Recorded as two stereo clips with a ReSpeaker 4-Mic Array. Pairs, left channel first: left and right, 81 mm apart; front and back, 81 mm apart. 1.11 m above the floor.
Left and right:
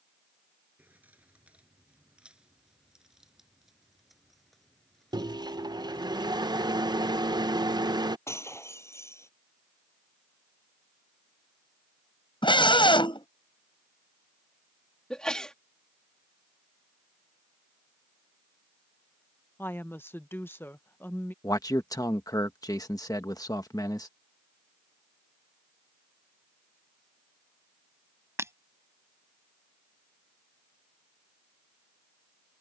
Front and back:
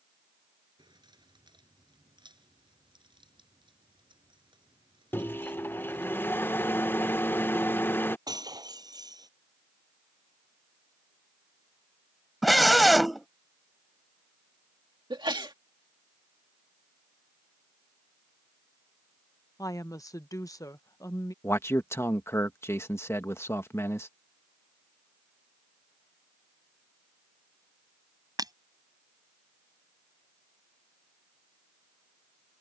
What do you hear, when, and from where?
0.8 s keys jangling: 160° right; by 6.1 s 170° left
5.1 s a microwave: 65° right
8.3 s breaking glass: 145° left
12.4 s a scream: 90° left
15.1 s a sneeze: 170° left
19.6 s a woman speaking: 30° left
21.4 s a man speaking: 50° left
28.4 s breaking glass: 145° right